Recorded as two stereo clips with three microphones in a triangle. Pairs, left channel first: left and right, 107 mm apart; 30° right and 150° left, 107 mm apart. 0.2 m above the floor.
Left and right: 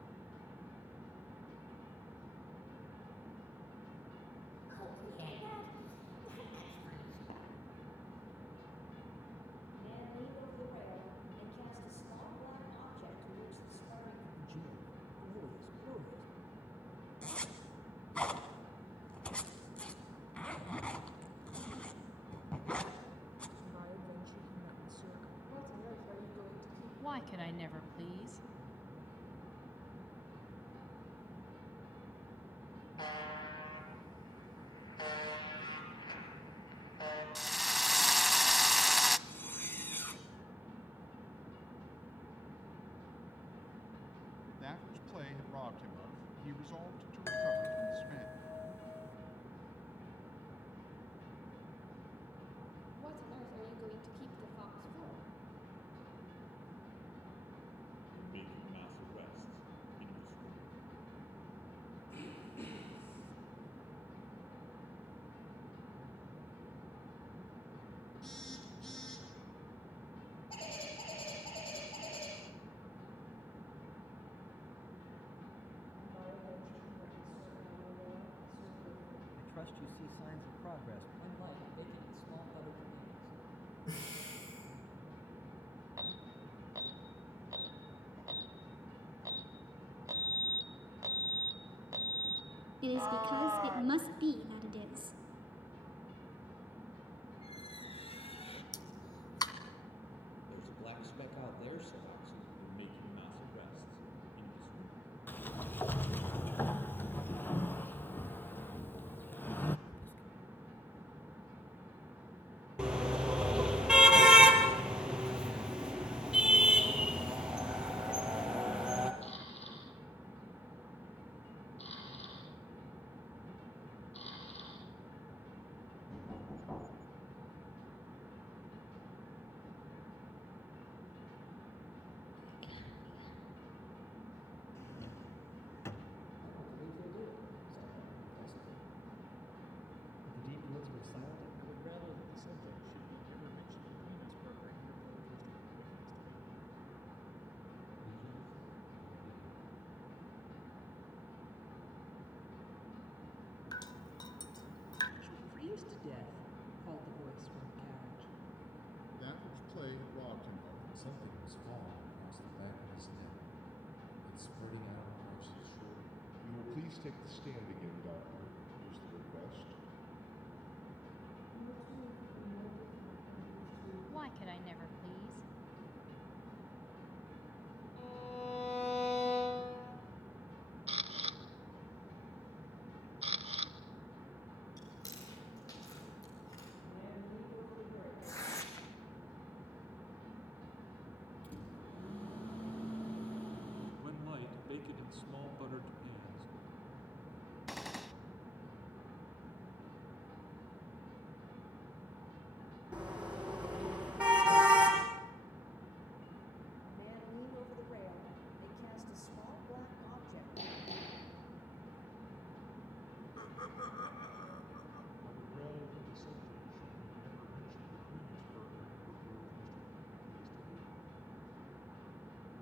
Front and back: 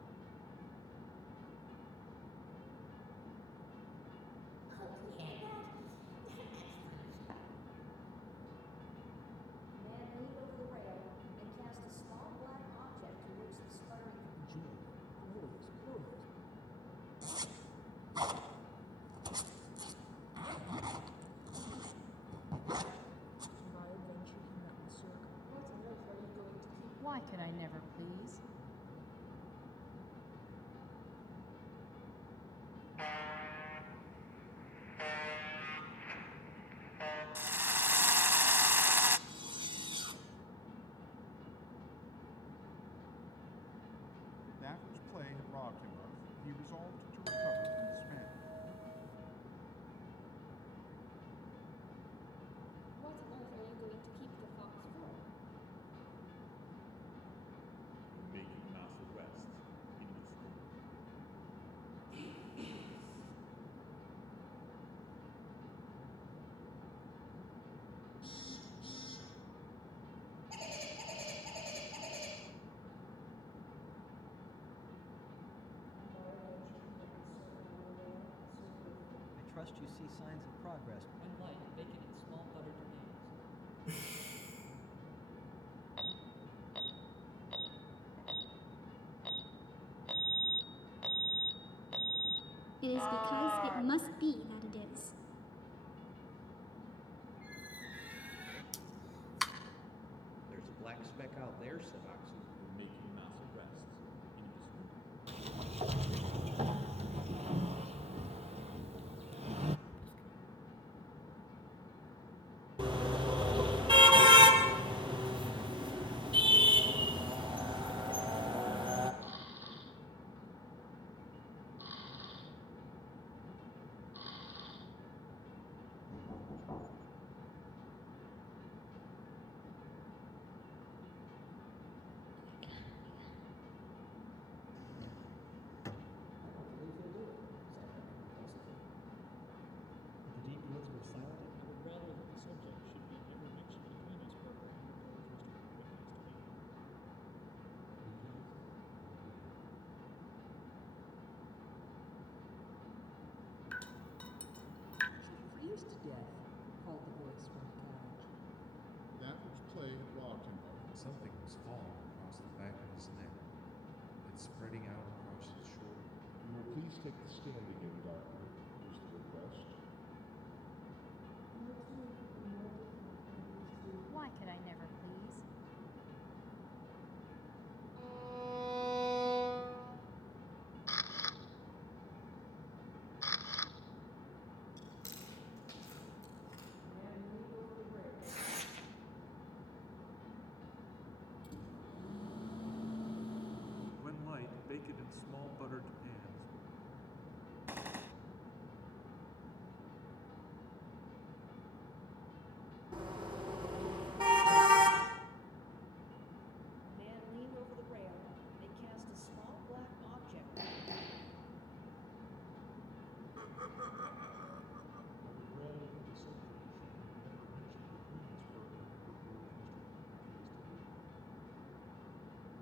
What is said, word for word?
Oh, yeah, that, that, that's nice. Man leaned over the rail and cast a small black object towards the sputtering. Gee, glorious, glorious. My adventure cannot circle. What on earth are you going to keep? Why could I never please? That which play had robbed him of, he resolved to recover in this manner. What on earth are you going to keep the fox for? Making a massive rest in your school. I trust you see signs of progress. And like bacon and small buttered eggs. It is because it must be that it is. There's a black speck out there, said Oxy. We're making massive rests in this room. To death, called the voice from the carriage. That which play had robbed him of. Something was falling across the back of his neck and spreading out across his shoulder. You will please take the stand again, Doctor, is the request. Why could I never please? Bake it in small buttered pans. A man leaned over the rail and cast a small black object.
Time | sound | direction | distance
4.7 | laughter | 160° left | 8 m
7.3 | tapping | 90° left | 8.5 m
9.7 | a woman speaking | 95° left | 8 m
14.4 | a man speaking | 45° right | 2.5 m
17.2 | a zipper | 165° left | 1.8 m
23.6 | a woman speaking | 50° right | 2 m
25.4 | a woman speaking | 165° left | 9 m
27.0 | a woman speaking | straight behind | 1.6 m
33.0 | a buzzer | 45° left | 3.5 m
37.4 | a drill | 175° right | 0.6 m
39.3 | a zipper | 155° left | 1.3 m
44.6 | a man speaking | 15° right | 1.1 m
47.3 | a chime | 155° left | 2.5 m
53.0 | a woman speaking | straight ahead | 7 m
58.1 | a man speaking | 90° left | 4.5 m
62.1 | throat clearing | 160° left | 4 m
68.2 | a phone buzzing | 5° left | 4.5 m
70.5 | a bird | 125° left | 9 m
76.0 | a woman speaking | 10° right | 8.5 m
79.4 | a man speaking | 55° left | 1.0 m
81.2 | a man speaking | 150° left | 6.5 m
83.9 | breathing | 140° left | 9.5 m
86.0 | an alarm | 100° right | 1.2 m
92.8 | a woman speaking | 60° right | 2 m
97.4 | a squeak | 75° left | 1.9 m
98.7 | a pop | 60° left | 1.5 m
100.5 | a man speaking | 70° left | 4 m
102.6 | a man speaking | 115° left | 3 m
105.3 | a sliding door | 160° left | 1.0 m
109.9 | whispering | 35° left | 1.1 m
112.8 | a car horn | 170° right | 3 m
119.2 | a camera shutter | 80° left | 7.5 m
126.1 | knocking | 5° left | 1.0 m
132.4 | whispering | 125° left | 3.5 m
134.8 | a drawer | 25° left | 1.1 m
136.4 | a man speaking | 130° left | 9 m
140.3 | a man speaking | 165° left | 6 m
141.6 | a man speaking | 40° right | 3.5 m
148.0 | a man speaking | 110° left | 6 m
153.7 | dripping | 45° left | 0.8 m
155.2 | a woman speaking | 170° right | 2.5 m
159.2 | a man speaking | 125° left | 2.5 m
160.9 | a man speaking | 55° left | 4.5 m
166.4 | a man speaking | straight behind | 4 m
171.5 | a woman speaking | 95° left | 7 m
174.1 | a woman speaking | 15° left | 1.2 m
178.0 | a violin | 100° left | 4.5 m
180.9 | a camera shutter | 95° right | 0.7 m
184.8 | chewing | 35° left | 4.5 m
186.8 | a woman speaking | 100° left | 7 m
188.2 | tearing paper | 150° left | 3 m
191.4 | a microwave | 15° left | 5 m
194.0 | a man speaking | 85° right | 2.5 m
197.7 | a gunshot | 175° right | 0.7 m
202.9 | a car horn | 170° right | 4 m
206.9 | a woman speaking | 150° left | 3.5 m
210.6 | hammering | 85° left | 7.5 m
213.4 | laughter | 125° left | 3 m
215.2 | a man speaking | 170° left | 7 m